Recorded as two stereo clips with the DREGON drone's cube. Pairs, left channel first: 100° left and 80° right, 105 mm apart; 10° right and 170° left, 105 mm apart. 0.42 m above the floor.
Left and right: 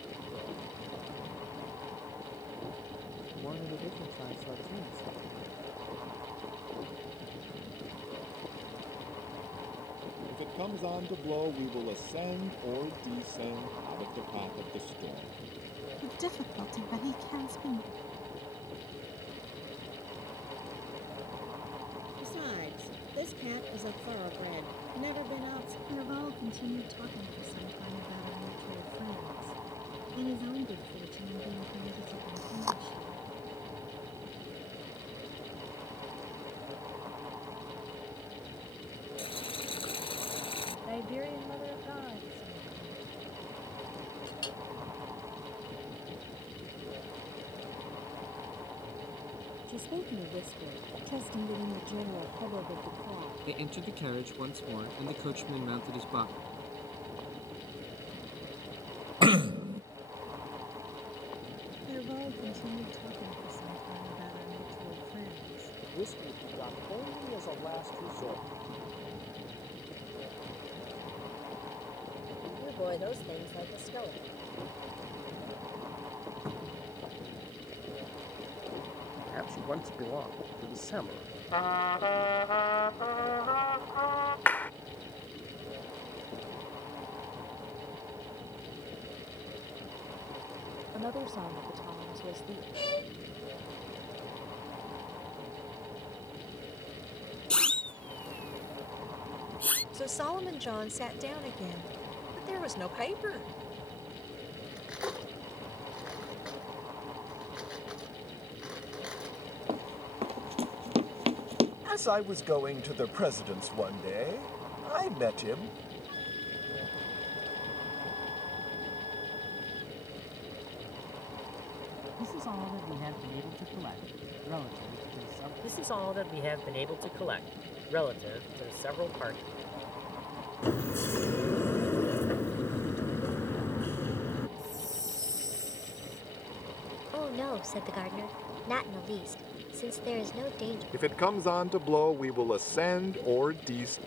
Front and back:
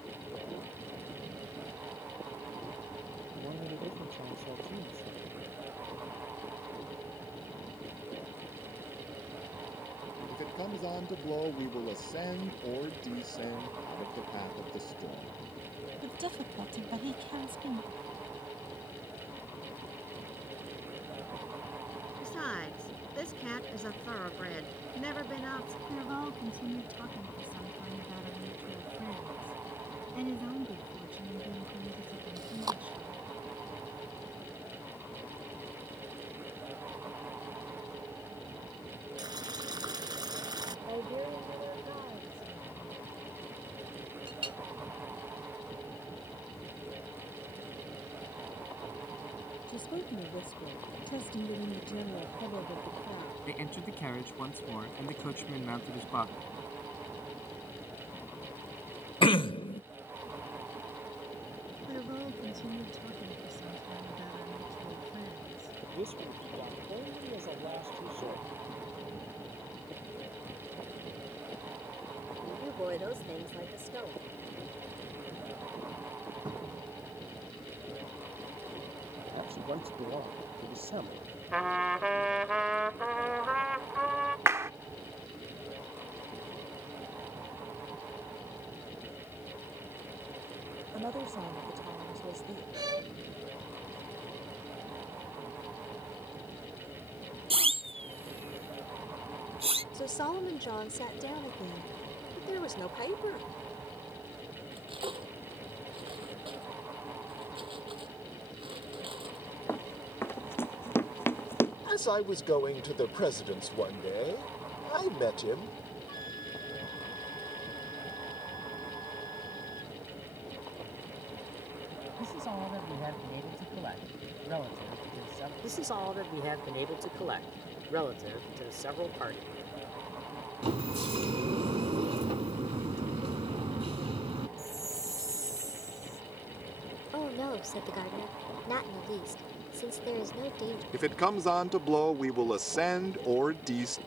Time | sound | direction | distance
3.4 | a man speaking | 165° left | ?
10.3 | a man speaking | 60° right | ?
16.0 | a woman speaking | 145° left | ?
22.2 | a woman speaking | 90° right | ?
25.9 | a woman speaking | 115° right | ?
32.4 | chewing | 140° right | ?
39.2 | boiling | 125° left | ?
40.9 | a woman speaking | 160° right | ?
44.3 | a clink | 140° left | ?
49.7 | a woman speaking | 50° right | ?
53.5 | a man speaking | 80° right | ?
59.2 | throat clearing | 45° right | ?
61.8 | a woman speaking | 140° right | ?
65.9 | a man speaking | 160° left | ?
72.6 | a woman speaking | 110° left | ?
76.5 | a cupboard door | 145° right | ?
79.3 | a man speaking | 175° right | ?
81.5 | a trumpet | 85° left | ?
84.5 | a clap | 145° left | ?
90.9 | a woman speaking | 130° right | ?
92.7 | a violin | 125° left | ?
97.5 | a siren | straight behind | ?
99.9 | a woman speaking | 10° left | ?
104.7 | cutlery clinking | 160° right | ?
109.7 | running footsteps | 75° right | ?
111.8 | a man speaking | 20° right | ?
116.1 | a flute | 60° right | ?
122.2 | a man speaking | 135° right | ?
125.6 | a man speaking | 155° left | ?
130.6 | a sliding door | 165° left | ?
134.6 | a chime | 135° right | ?
137.1 | a woman speaking | 20° left | ?
140.9 | a man speaking | 90° left | ?